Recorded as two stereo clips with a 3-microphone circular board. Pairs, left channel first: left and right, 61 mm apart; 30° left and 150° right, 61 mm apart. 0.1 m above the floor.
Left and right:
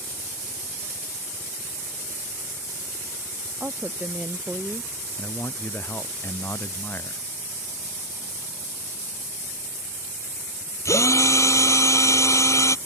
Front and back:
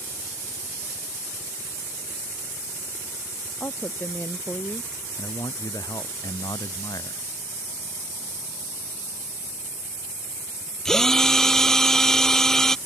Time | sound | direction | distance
3.6 | a woman speaking | 30° right | ?
5.2 | a man speaking | 35° left | ?
10.8 | a drill | 110° left | ?